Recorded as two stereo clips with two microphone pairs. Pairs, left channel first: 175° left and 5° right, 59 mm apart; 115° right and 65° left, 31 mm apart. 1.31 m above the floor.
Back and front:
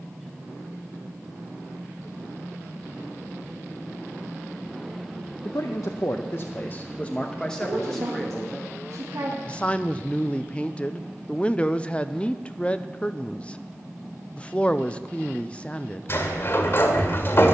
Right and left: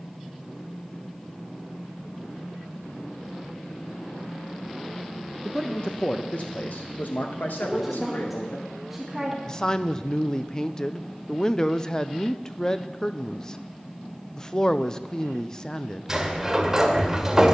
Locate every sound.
5.5 s a man speaking: 175° left, 0.9 m; by 8.6 s 95° right, 1.8 m
7.6 s a woman speaking: 15° right, 1.8 m
9.5 s a man speaking: 145° right, 0.6 m
16.1 s a sliding door: 140° left, 1.7 m